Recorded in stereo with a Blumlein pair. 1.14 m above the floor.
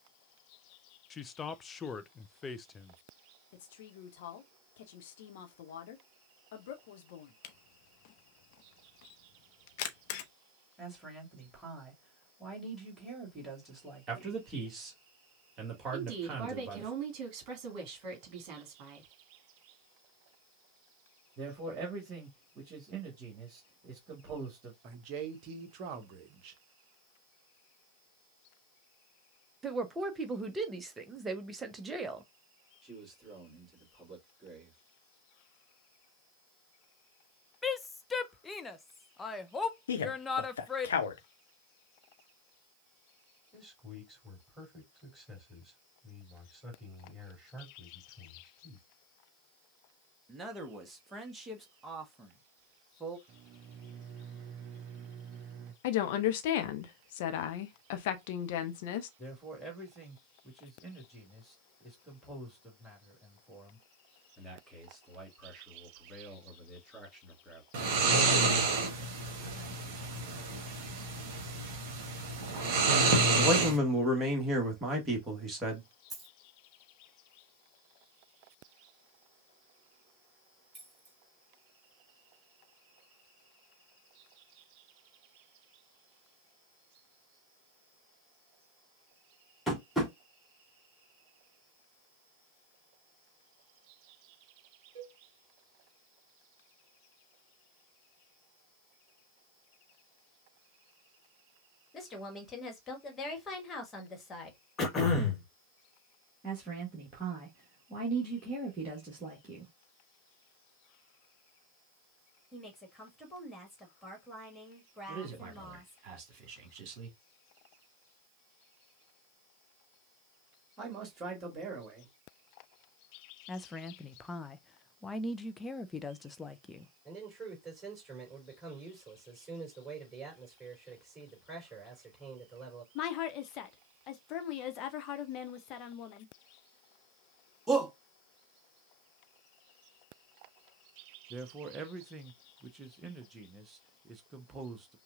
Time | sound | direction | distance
1.1 | a man speaking | 20° left | 0.5 m
3.5 | a woman speaking | 55° left | 0.9 m
7.4 | a camera shutter | 45° left | 0.6 m
10.8 | a woman speaking | 5° right | 2.5 m
14.1 | a man speaking | 25° right | 2 m
15.9 | a woman speaking | 40° right | 2 m
21.4 | a man speaking | 30° right | 1.9 m
24.8 | a man speaking | 40° right | 1.0 m
29.6 | a woman speaking | 15° right | 0.9 m
32.8 | a man speaking | 20° right | 2.5 m
37.6 | a woman speaking | 10° left | 0.6 m
39.9 | a man speaking | 65° left | 0.9 m
43.5 | a man speaking | 10° right | 3 m
50.3 | a man speaking | 15° right | 1.2 m
53.3 | a microwave | 40° right | 0.7 m
55.8 | a woman speaking | 50° left | 0.7 m
59.2 | a man speaking | straight ahead | 2 m
64.4 | a man speaking | straight ahead | 3 m
67.7 | snoring | 45° right | 1.4 m
73.4 | a man speaking | 15° right | 1.6 m
76.1 | a dropped coin | 20° right | 1.8 m
80.7 | keys jangling | 15° right | 2.5 m
89.7 | tapping | straight ahead | 2.0 m
95.0 | a cowbell | 55° right | 1.5 m
101.9 | a woman speaking | 20° left | 1.5 m
104.8 | throat clearing | 20° left | 1.5 m
106.4 | a woman speaking | 25° right | 1.6 m
112.5 | a woman speaking | 5° left | 1.9 m
115.1 | a man speaking | 40° right | 2 m
120.8 | a man speaking | 25° right | 2.5 m
123.5 | a woman speaking | 10° left | 0.5 m
127.0 | a man speaking | 15° right | 3 m
132.9 | a woman speaking | 35° left | 0.9 m
137.7 | a shout | 10° right | 1.6 m
141.3 | a man speaking | 20° right | 0.9 m